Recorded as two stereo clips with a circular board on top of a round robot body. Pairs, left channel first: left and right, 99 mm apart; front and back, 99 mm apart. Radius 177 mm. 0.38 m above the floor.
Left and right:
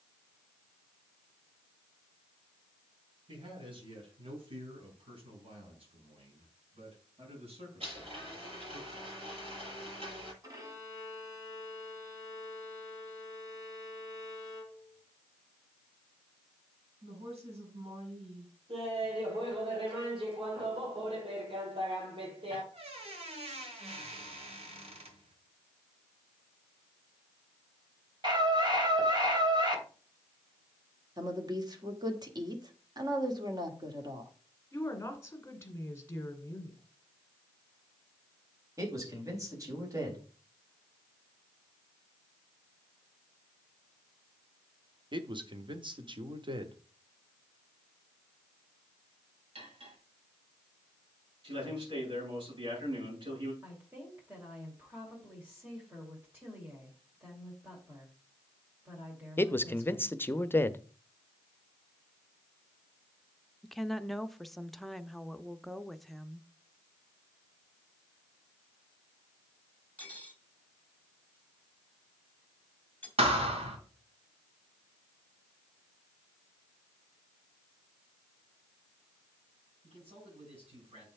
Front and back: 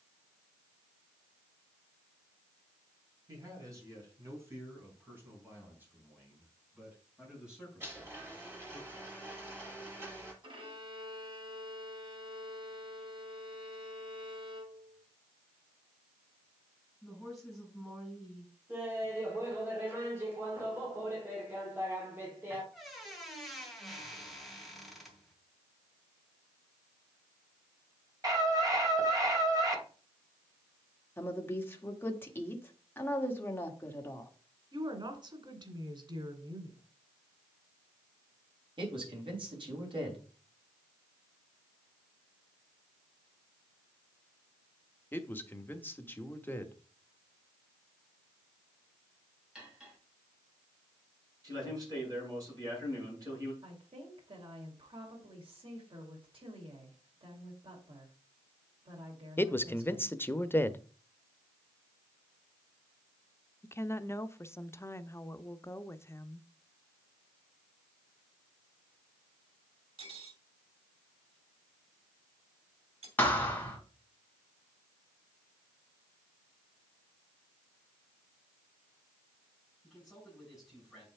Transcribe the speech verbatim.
He had as yet no fear of personal violence from Wayne, but under the circumstances... The horses of Marley. Eh, de juego de remanche cuando vos pobres per canta gambetea. Some of the beasts were good to eat, and others were not good at all. You are not so good to me as dear Amelia. It was convinced that you were dead. It was convinced that you were dead. She let him stay there most of the afternoon till he would... I think that I am probably safer with Tillier than with Butler, but I dare... It was convinced that you were dead. We cannot know for some time how it will go with him. He consulted with his two friends.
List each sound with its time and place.
3.3 s a man speaking: 125° right, 4.5 m; by 8.8 s 90° right, 5 m
7.8 s a blender: 115° right, 7 m
10.4 s a violin: 145° right, 2.5 m
17.0 s a woman speaking: 90° right, 7.5 m
18.7 s laughter: 110° right, 3 m
22.7 s a squeak: 90° right, 2 m
28.2 s a scream: 130° right, 4 m
31.2 s a woman speaking: 60° right, 1.7 m
34.7 s a woman speaking: 155° left, 2.5 m
38.8 s a man speaking: 145° right, 4 m
45.1 s a man speaking: 65° right, 1.4 m
49.5 s cutlery clinking: 95° right, 4.5 m
51.4 s a man speaking: 125° right, 7 m
53.6 s a woman speaking: 160° right, 2.5 m
59.4 s a man speaking: 45° left, 0.8 m
63.6 s a woman speaking: 5° left, 0.8 m
70.0 s cutlery clinking: 165° left, 2.5 m
73.2 s a thud: 70° right, 1.9 m
79.8 s a man speaking: 90° right, 7.5 m